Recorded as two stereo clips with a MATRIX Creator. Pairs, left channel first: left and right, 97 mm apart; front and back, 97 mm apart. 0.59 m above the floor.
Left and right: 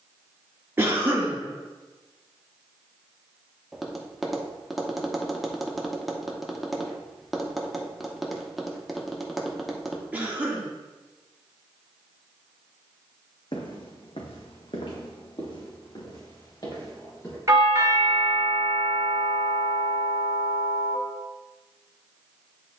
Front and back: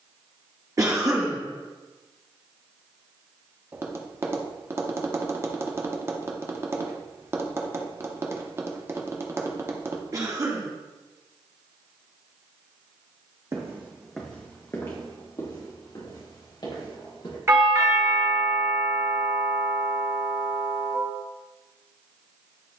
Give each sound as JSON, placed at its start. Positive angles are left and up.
{"t": 0.8, "sound": "a cough", "azimuth_deg": -145, "distance_m": 1.1}
{"t": 3.7, "sound": "tapping", "azimuth_deg": -175, "distance_m": 0.9}
{"t": 10.1, "sound": "a cough", "azimuth_deg": -155, "distance_m": 1.5}
{"t": 13.5, "sound": "footsteps", "azimuth_deg": 125, "distance_m": 1.5}
{"t": 17.5, "sound": "a doorbell", "azimuth_deg": -130, "distance_m": 1.5}